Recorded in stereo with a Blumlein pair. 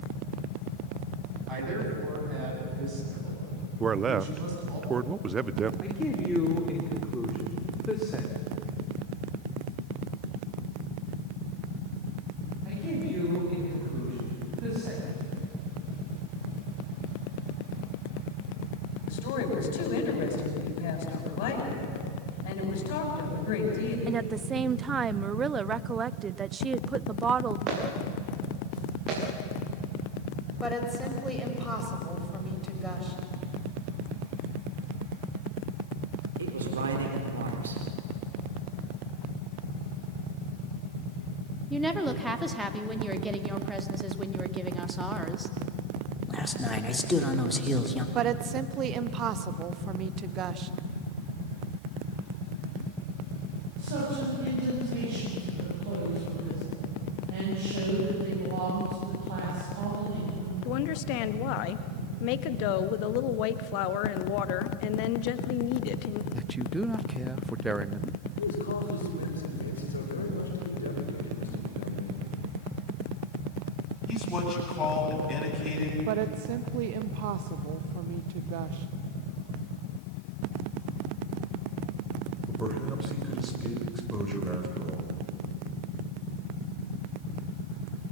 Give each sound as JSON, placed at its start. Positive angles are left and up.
{"t": 1.5, "sound": "a man speaking", "azimuth_deg": -30, "distance_m": 10.0}
{"t": 3.8, "sound": "a man speaking", "azimuth_deg": -20, "distance_m": 0.6}
{"t": 5.8, "sound": "a man speaking", "azimuth_deg": 10, "distance_m": 3.0}
{"t": 12.7, "sound": "a man speaking", "azimuth_deg": -35, "distance_m": 7.0}
{"t": 19.1, "sound": "a woman speaking", "azimuth_deg": 50, "distance_m": 7.5}
{"t": 24.1, "sound": "a woman speaking", "azimuth_deg": -20, "distance_m": 0.6}
{"t": 27.7, "sound": "footsteps", "azimuth_deg": -35, "distance_m": 8.5}
{"t": 30.6, "sound": "a woman speaking", "azimuth_deg": 0, "distance_m": 5.5}
{"t": 36.4, "sound": "a man speaking", "azimuth_deg": -70, "distance_m": 3.5}
{"t": 41.7, "sound": "a woman speaking", "azimuth_deg": -5, "distance_m": 2.0}
{"t": 46.3, "sound": "a man speaking", "azimuth_deg": 5, "distance_m": 3.0}
{"t": 48.1, "sound": "a woman speaking", "azimuth_deg": -30, "distance_m": 1.3}
{"t": 53.8, "sound": "a man speaking", "azimuth_deg": -50, "distance_m": 8.0}
{"t": 60.6, "sound": "a woman speaking", "azimuth_deg": 45, "distance_m": 1.3}
{"t": 66.3, "sound": "a man speaking", "azimuth_deg": -10, "distance_m": 0.6}
{"t": 68.4, "sound": "a man speaking", "azimuth_deg": 70, "distance_m": 4.0}
{"t": 74.1, "sound": "a man speaking", "azimuth_deg": 15, "distance_m": 9.0}
{"t": 76.1, "sound": "a woman speaking", "azimuth_deg": -50, "distance_m": 0.8}
{"t": 82.5, "sound": "a man speaking", "azimuth_deg": -5, "distance_m": 3.5}